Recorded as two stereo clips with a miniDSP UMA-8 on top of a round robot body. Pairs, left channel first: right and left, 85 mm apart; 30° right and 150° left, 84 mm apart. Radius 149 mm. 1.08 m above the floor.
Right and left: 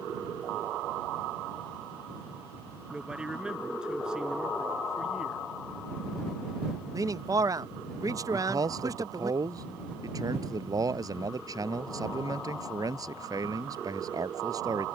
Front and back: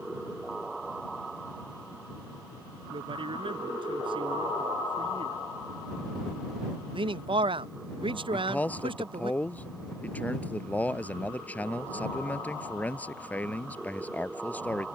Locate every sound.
2.9 s a man speaking: 170° left; by 5.5 s 175° left
6.9 s a man speaking: 140° left
8.3 s a man speaking: 45° left